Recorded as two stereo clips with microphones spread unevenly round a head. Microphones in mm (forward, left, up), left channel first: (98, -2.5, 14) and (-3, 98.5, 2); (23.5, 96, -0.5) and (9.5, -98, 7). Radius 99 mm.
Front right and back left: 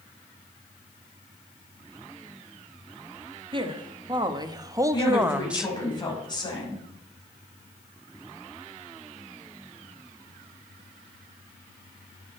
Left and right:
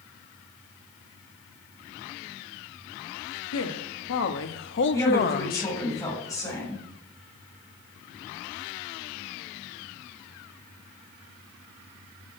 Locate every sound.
3.5 s a woman speaking: 80° left, 1.8 m; by 5.7 s 50° left, 0.7 m
4.9 s a woman speaking: 10° left, 7 m